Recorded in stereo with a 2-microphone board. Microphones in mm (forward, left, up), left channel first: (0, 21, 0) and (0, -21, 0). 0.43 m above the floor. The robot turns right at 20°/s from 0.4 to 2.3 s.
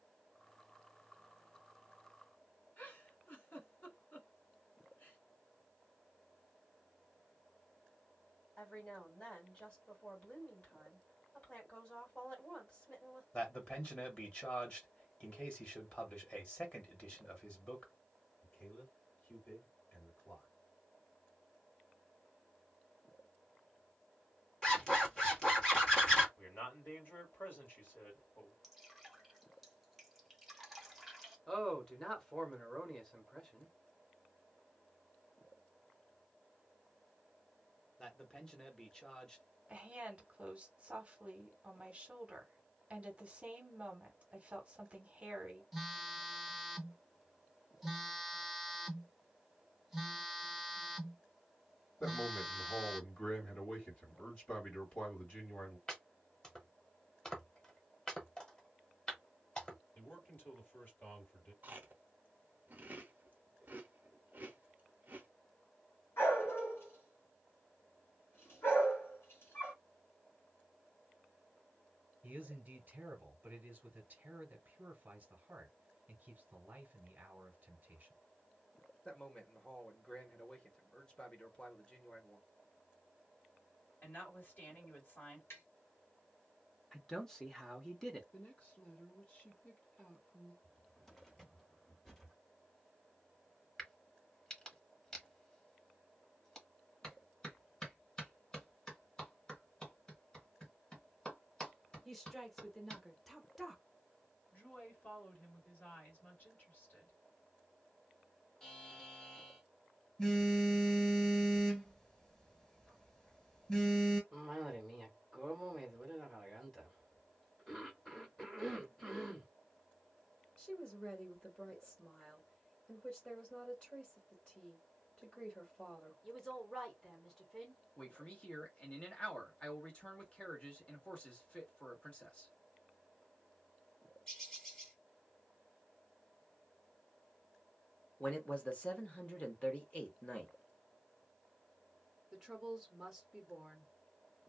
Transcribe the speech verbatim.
Every now and then, just before blooming time, a plant goes off all at once, smitten with... That the pensioner be charged in case he should publish a second edition of his book, Caleb, Cupid, and the Clock. We are not in danger at present, she said. Oh. Oh, do not form an erroneous impression. That the pensioner be charged. A hand closed softly on my shoulder, and at the same moment I felt something hairy That moment in the hall when Graham had awakened him urged Bobby to reply with a genuine... They worked until the first gong for dinner. He is indeed terrible, but it is with a terror that purifies the heart and keeps the life in the hour of temptation. That moment in the hall when Graham had awakened him urged Bobby to reply with a genuine warmth. And notwithstanding, you would sign? I don't see how he did it. The next letter which she picked out from... He strikes with the knocker. Tock, tock. Joy followed him with his eyes, much interested. Madre mía, cómo me duele la garganta. She was ready with a bright smile, in which there was not a trace of fatigue, to greet her father. You was all right then, Mister Finn. Wait for me here, and in an hour I will return with carriages and horses fit for a princess. When it was the seven hundred and thirty-eighth night. The troubles must be borne.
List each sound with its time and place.
2.8 s a giggle: 50° left (ahead or behind), 1.0 m
8.6 s a woman speaking: 35° left (ahead or behind), 1.9 m
13.3 s a man speaking: 35° left (ahead or behind), 1.7 m
18.4 s a man speaking: 40° left (ahead or behind), 1.8 m
24.6 s a zipper: 25° left (ahead or behind), 1.3 m
26.4 s a man speaking: 60° left (ahead or behind), 1.7 m
28.6 s dripping: 5° left (ahead or behind), 1.0 m
31.5 s a man speaking: 15° left (ahead or behind), 1.1 m
38.0 s a man speaking: 15° left (ahead or behind), 0.8 m
39.7 s a woman speaking: 30° right (ahead or behind), 1.0 m
45.7 s a phone buzzing: 10° right (ahead or behind), 0.5 m
52.0 s a man speaking: 50° left (ahead or behind), 1.8 m
55.9 s chopping: 15° left (ahead or behind), 1.0 m
60.0 s a man speaking: 50° left (ahead or behind), 2.0 m
61.6 s chewing: 45° right (ahead or behind), 0.6 m
66.2 s a dog barking: 80° left, 1.2 m
72.2 s a man speaking: 35° right (ahead or behind), 1.1 m
79.0 s a man speaking: 25° left (ahead or behind), 1.0 m
84.0 s a woman speaking: 45° left (ahead or behind), 2.0 m
85.5 s tapping: 75° left (ahead or behind), 1.2 m
86.9 s a man speaking: 15° left (ahead or behind), 0.8 m
88.3 s a woman speaking: 25° left (ahead or behind), 1.2 m
90.6 s a cupboard door: 10° left (ahead or behind), 1.2 m
93.8 s a crack: 20° left (ahead or behind), 1.2 m
97.0 s a clap: 25° left (ahead or behind), 1.9 m
102.0 s a woman speaking: centre (ahead or behind), 0.8 m
104.5 s a woman speaking: 40° left (ahead or behind), 1.9 m
108.6 s a buzzer: 15° left (ahead or behind), 0.9 m
110.2 s a phone buzzing: 15° left (ahead or behind), 1.1 m
114.3 s a cough: 15° left (ahead or behind), 1.0 m
120.6 s a woman speaking: 25° left (ahead or behind), 1.4 m
126.2 s a woman speaking: 10° left (ahead or behind), 1.2 m
128.0 s a man speaking: 30° left (ahead or behind), 1.3 m
134.3 s a bird: 15° left (ahead or behind), 1.4 m
138.2 s a man speaking: 30° left (ahead or behind), 0.9 m
142.3 s a woman speaking: centre (ahead or behind), 1.0 m